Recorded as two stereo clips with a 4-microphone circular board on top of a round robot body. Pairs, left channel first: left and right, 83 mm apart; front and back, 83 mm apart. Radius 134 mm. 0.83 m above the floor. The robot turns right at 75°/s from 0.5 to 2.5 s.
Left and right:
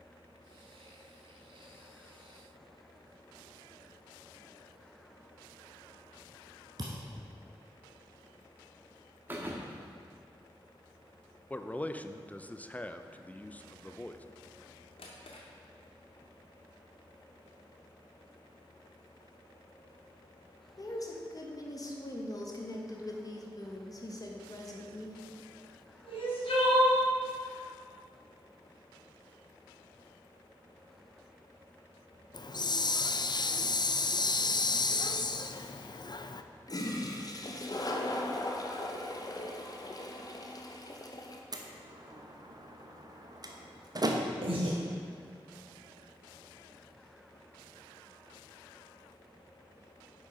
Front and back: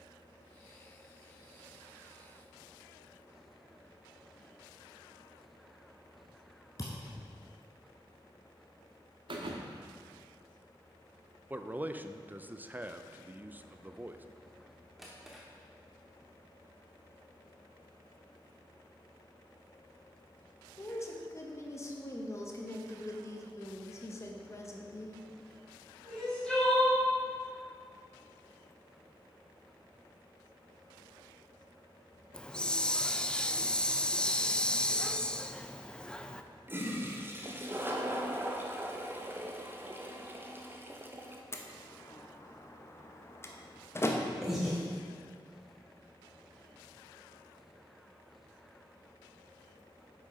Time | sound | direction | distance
6.8 | a thud | 50° right | 0.9 m
9.3 | a thud | 160° right | 0.7 m
11.5 | a man speaking | 140° left | 0.6 m
15.0 | a drawer | 90° left | 0.6 m
20.8 | a woman speaking | 50° left | 1.4 m
26.1 | crying | 85° left | 3.5 m
32.3 | a hiss | 80° left | 0.5 m
36.7 | a toilet flushing | 120° left | 1.1 m
41.5 | a door slam | 55° right | 1.0 m
44.4 | breathing | 95° right | 1.1 m